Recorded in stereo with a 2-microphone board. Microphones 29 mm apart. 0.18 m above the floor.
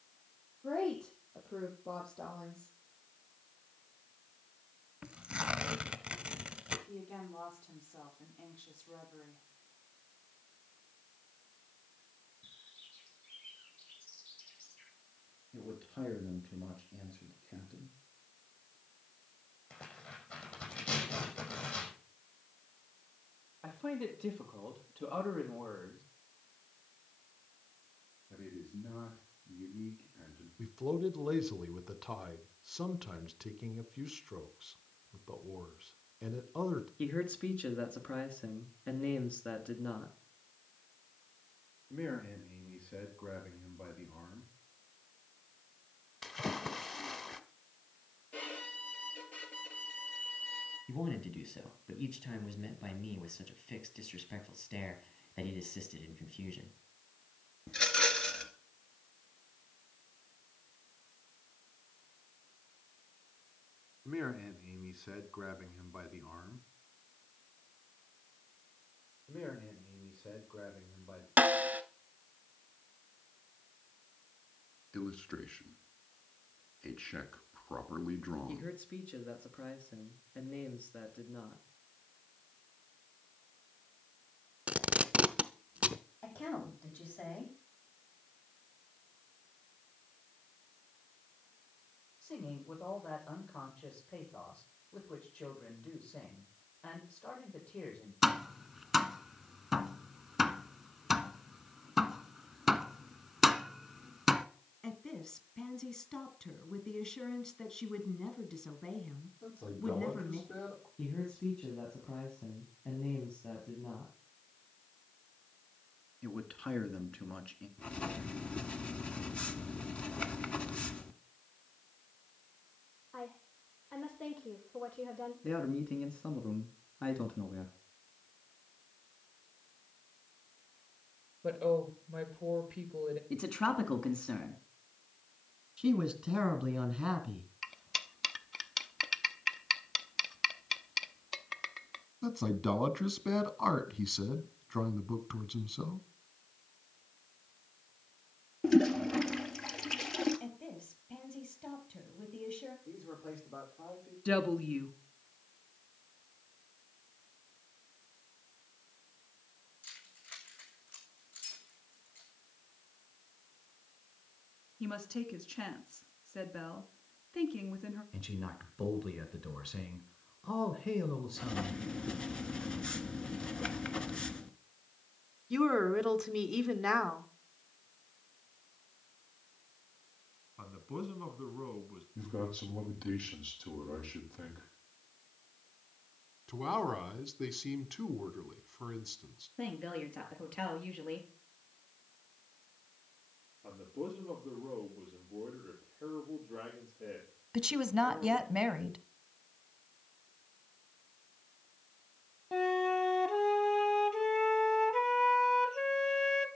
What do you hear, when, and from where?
0.6 s a woman speaking: 35° left (ahead or behind), 6.5 m
5.0 s tearing paper: 35° right (ahead or behind), 1.1 m
6.9 s a woman speaking: 70° left (ahead or behind), 7 m
12.4 s a bird: 70° left (ahead or behind), 8 m
15.5 s a man speaking: 40° left (ahead or behind), 7 m
19.7 s tearing paper: 55° left (ahead or behind), 6.5 m
23.6 s a man speaking: 30° left (ahead or behind), 5.5 m
28.3 s a man speaking: 70° left (ahead or behind), 4 m
30.6 s a man speaking: 10° right (ahead or behind), 1.2 m
37.0 s a man speaking: 50° left (ahead or behind), 2.5 m
41.9 s a man speaking: 40° left (ahead or behind), 4 m
46.2 s a splash: 15° left (ahead or behind), 1.2 m
48.3 s a violin: 55° left (ahead or behind), 4 m
50.9 s a man speaking: 40° left (ahead or behind), 3.5 m
57.7 s a rattle: 25° left (ahead or behind), 2 m
64.0 s a man speaking: centre (ahead or behind), 1.7 m
69.3 s a man speaking: 60° left (ahead or behind), 4.5 m
71.4 s a snare drum: 65° right (ahead or behind), 0.7 m
74.9 s a man speaking: 30° left (ahead or behind), 1.9 m
78.5 s a man speaking: 50° left (ahead or behind), 2.5 m
84.7 s tape being pulled: 45° right (ahead or behind), 0.6 m
86.2 s a woman speaking: 75° left (ahead or behind), 8.5 m
92.2 s a man speaking: 60° left (ahead or behind), 8.5 m
98.2 s tapping: centre (ahead or behind), 1.1 m
104.8 s a woman speaking: 30° left (ahead or behind), 2.5 m
109.4 s a man speaking: 75° left (ahead or behind), 9 m
111.0 s a man speaking: 45° left (ahead or behind), 4 m
116.2 s a man speaking: 35° left (ahead or behind), 2 m
117.8 s writing: 45° left (ahead or behind), 1.3 m
123.1 s a woman speaking: 40° left (ahead or behind), 5.5 m
125.4 s a man speaking: 40° left (ahead or behind), 1.5 m
131.4 s a woman speaking: 20° right (ahead or behind), 3.5 m
133.3 s a man speaking: 35° left (ahead or behind), 1.7 m
135.8 s a man speaking: 20° right (ahead or behind), 1.7 m
137.6 s cutlery clinking: 5° left (ahead or behind), 0.7 m
142.2 s a man speaking: 5° left (ahead or behind), 1.3 m
148.6 s a toilet flushing: 15° left (ahead or behind), 1.2 m
150.4 s a woman speaking: 45° left (ahead or behind), 4.5 m
152.8 s a man speaking: 70° left (ahead or behind), 9 m
154.2 s a woman speaking: 40° left (ahead or behind), 1.7 m
159.8 s keys jangling: 80° left, 8 m
164.8 s a woman speaking: 25° left (ahead or behind), 1.9 m
168.1 s a man speaking: 35° left (ahead or behind), 2.0 m
171.3 s writing: 30° left (ahead or behind), 1.2 m
175.5 s a woman speaking: 10° right (ahead or behind), 1.4 m
180.6 s a man speaking: 5° left (ahead or behind), 1.5 m
182.2 s a man speaking: 35° left (ahead or behind), 6 m
186.5 s a man speaking: centre (ahead or behind), 1.3 m
189.6 s a woman speaking: 40° left (ahead or behind), 4 m
193.6 s a man speaking: 5° left (ahead or behind), 4.5 m
197.5 s a woman speaking: 25° right (ahead or behind), 1.1 m
202.5 s a flute: 25° left (ahead or behind), 1.2 m